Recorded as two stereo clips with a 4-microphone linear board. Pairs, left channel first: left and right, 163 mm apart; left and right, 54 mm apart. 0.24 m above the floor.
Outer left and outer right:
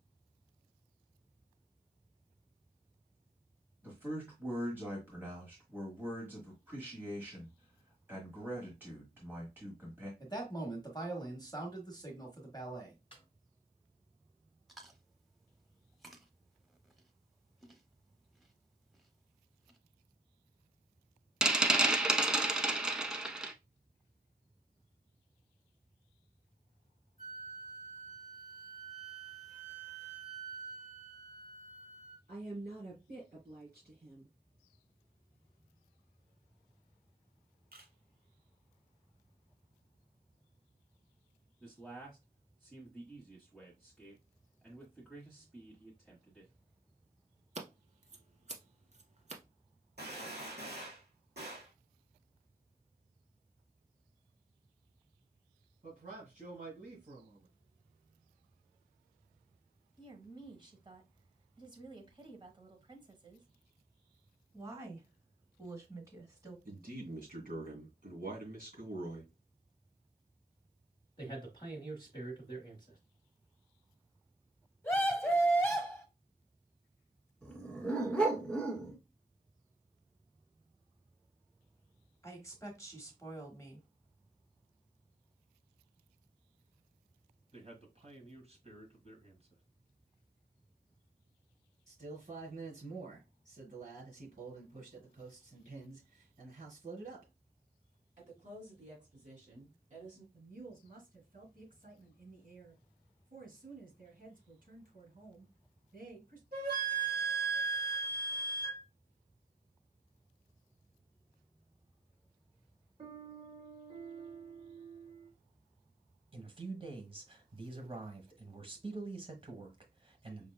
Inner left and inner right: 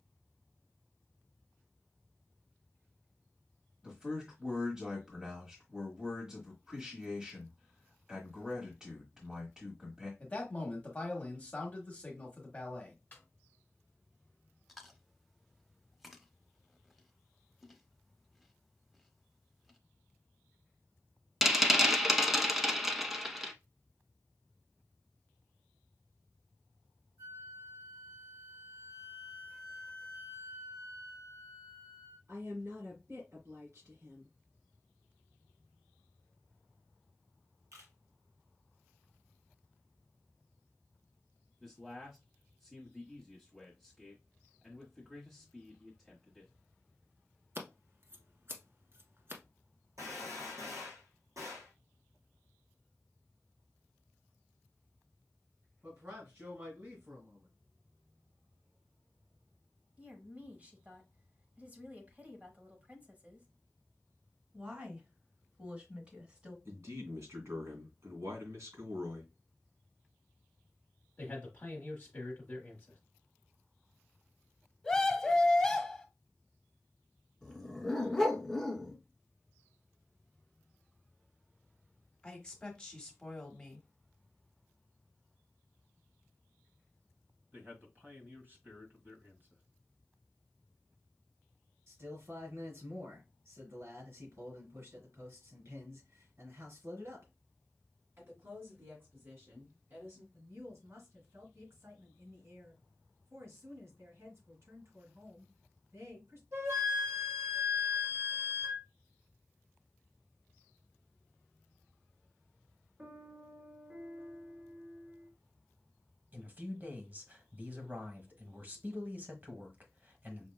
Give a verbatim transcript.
The first words I pronounced were words of appreciation and gratitude to my two companions. At that moment, the violin sounded the signal for the ballet. I am not a bit obliged to him. This last seemed the easiest way of escape, and with the greatest speed he attempted it. But perhaps Joe might leave for a moment. Dear me, she thought. It is really a pity about the little princesses. Why? Foolish Mitya still... Indeed, Mister Durham, and why to Miss Gilroy? They had the pioneer spirit of their ancestors. I expect she spoiled me. They had the pioneer spirit of their ancestors. Still five minutes more, said the lad as he pulled and pushed at the posts and pins, and the house floated up. At the close of the exposition, Edison... The mules must have felt the excitement in the air, for as soon as their heads were turned toward home, they... Pers- In a few days, these arrived and were speedily set to work, and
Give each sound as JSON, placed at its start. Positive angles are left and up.
{"t": 3.8, "sound": "a man speaking", "side_deg": -15, "distance_m": 1.4}
{"t": 10.2, "sound": "a man speaking", "side_deg": 25, "distance_m": 1.0}
{"t": 13.1, "sound": "a snare drum", "side_deg": 30, "distance_m": 1.7}
{"t": 14.7, "sound": "chewing", "side_deg": 0, "distance_m": 0.7}
{"t": 21.4, "sound": "a rattle", "side_deg": -5, "distance_m": 0.7}
{"t": 27.2, "sound": "a flute", "side_deg": -55, "distance_m": 1.9}
{"t": 32.3, "sound": "a woman speaking", "side_deg": -65, "distance_m": 3.5}
{"t": 37.7, "sound": "a camera shutter", "side_deg": -65, "distance_m": 1.8}
{"t": 41.6, "sound": "a man speaking", "side_deg": 0, "distance_m": 1.3}
{"t": 47.5, "sound": "scissors", "side_deg": -45, "distance_m": 1.0}
{"t": 50.0, "sound": "a gunshot", "side_deg": -80, "distance_m": 3.0}
{"t": 55.8, "sound": "a man speaking", "side_deg": -50, "distance_m": 1.9}
{"t": 60.0, "sound": "a woman speaking", "side_deg": -25, "distance_m": 1.1}
{"t": 64.5, "sound": "a woman speaking", "side_deg": -20, "distance_m": 1.7}
{"t": 66.7, "sound": "a man speaking", "side_deg": -55, "distance_m": 3.0}
{"t": 71.2, "sound": "a man speaking", "side_deg": 30, "distance_m": 1.2}
{"t": 74.8, "sound": "a scream", "side_deg": 15, "distance_m": 1.2}
{"t": 77.4, "sound": "a dog barking", "side_deg": 5, "distance_m": 1.1}
{"t": 82.2, "sound": "a woman speaking", "side_deg": 15, "distance_m": 1.2}
{"t": 87.5, "sound": "a man speaking", "side_deg": -40, "distance_m": 1.9}
{"t": 91.9, "sound": "a man speaking", "side_deg": -50, "distance_m": 3.5}
{"t": 98.2, "sound": "a woman speaking", "side_deg": -50, "distance_m": 1.9}
{"t": 100.3, "sound": "a woman speaking", "side_deg": -55, "distance_m": 2.5}
{"t": 106.5, "sound": "a flute", "side_deg": -65, "distance_m": 3.0}
{"t": 113.0, "sound": "a piano", "side_deg": -30, "distance_m": 1.7}
{"t": 116.3, "sound": "a man speaking", "side_deg": -35, "distance_m": 1.1}